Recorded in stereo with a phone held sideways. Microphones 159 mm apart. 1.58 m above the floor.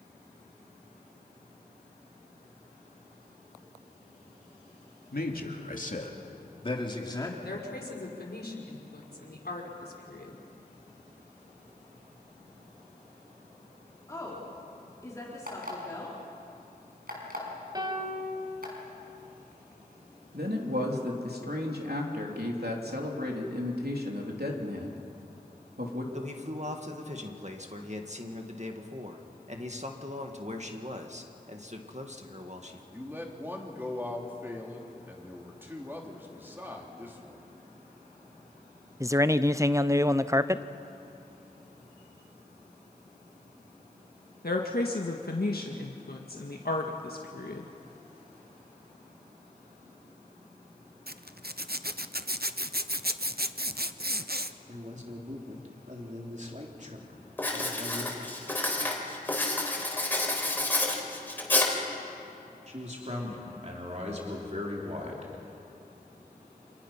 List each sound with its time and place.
5.1 s a man speaking: 70° left (ahead or behind), 2.5 m; by 7.3 s 20° left (ahead or behind), 3.5 m
7.4 s a woman speaking: 85° left, 5 m
14.1 s a woman speaking: 20° left (ahead or behind), 4 m
15.5 s an alarm clock: 65° right (ahead or behind), 5.5 m
17.8 s a piano: 25° right (ahead or behind), 2 m
20.3 s a man speaking: 80° right, 3.5 m
26.1 s a man speaking: 45° right (ahead or behind), 2 m
32.9 s a man speaking: 15° right (ahead or behind), 3 m
39.0 s a man speaking: 20° right (ahead or behind), 0.7 m
44.4 s a woman speaking: 75° left (ahead or behind), 1.7 m
51.1 s a zipper: 75° right (ahead or behind), 0.8 m
54.7 s a man speaking: 50° right (ahead or behind), 3.5 m
57.4 s writing: 10° left (ahead or behind), 4 m
62.7 s a man speaking: 45° right (ahead or behind), 3 m